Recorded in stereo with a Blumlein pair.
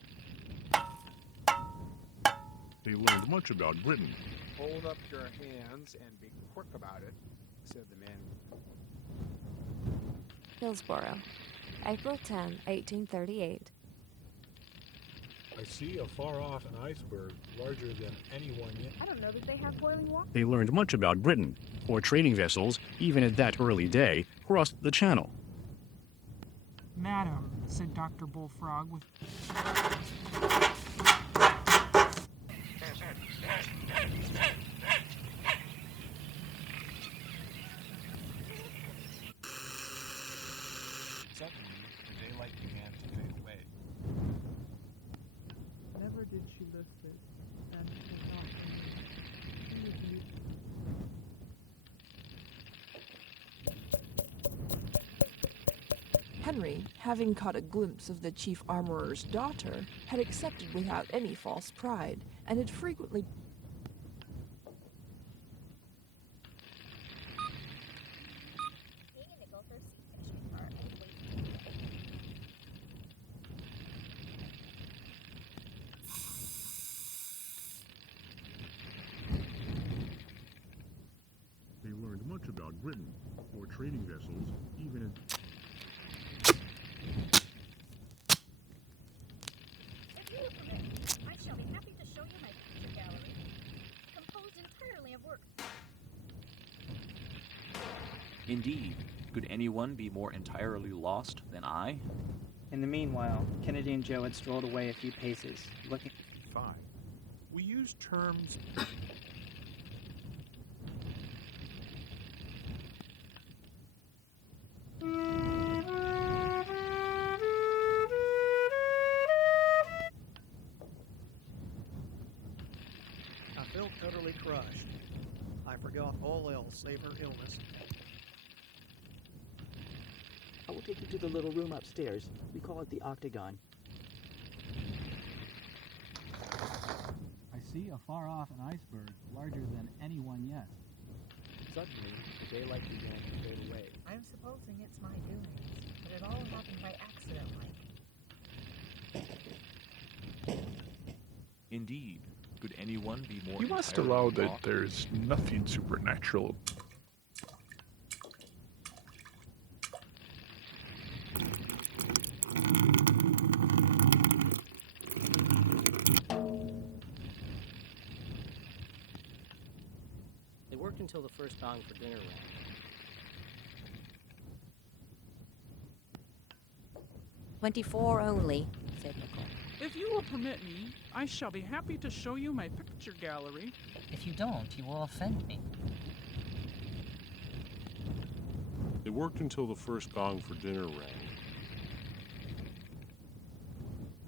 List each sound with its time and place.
0.7 s tapping: 15° right
2.9 s a man speaking: 60° left
4.6 s a man speaking: 40° left
10.6 s a woman speaking: 35° right
15.6 s a man speaking: 30° left
19.0 s a woman speaking: 70° left
20.3 s a man speaking: 30° left
27.0 s a woman speaking: 15° right
29.2 s writing: 10° right
32.5 s a bird: 40° right
39.4 s a buzzer: 5° right
41.3 s a man speaking: 45° right
46.0 s a woman speaking: 65° left
53.7 s tapping: 70° left
56.4 s a woman speaking: 30° right
67.4 s a camera shutter: 25° right
69.1 s a woman speaking: 60° left
76.0 s a hiss: 30° right
81.8 s a man speaking: 5° right
85.3 s tape being pulled: 15° right
90.2 s a woman speaking: 60° right
95.6 s a gunshot: 30° left
98.5 s a man speaking: 25° right
102.7 s a man speaking: 25° left
106.2 s a man speaking: 70° right
108.8 s a cough: 30° left
115.0 s a flute: 35° left
123.6 s a man speaking: 60° right
127.9 s a thud: 35° right
130.7 s a man speaking: 20° left
136.2 s crumpling: 45° right
137.5 s a man speaking: 30° right
141.7 s a man speaking: 55° left
144.1 s a woman speaking: 50° right
149.1 s a thud: 35° right
151.7 s a man speaking: straight ahead
153.6 s a man speaking: 40° right
156.7 s a splash: 35° right
161.3 s dripping: 60° right
166.3 s a snare drum: 30° left
170.7 s a man speaking: 50° right
177.6 s a woman speaking: 35° left
179.8 s a woman speaking: 10° left
184.1 s a man speaking: 10° left
189.1 s a man speaking: 10° left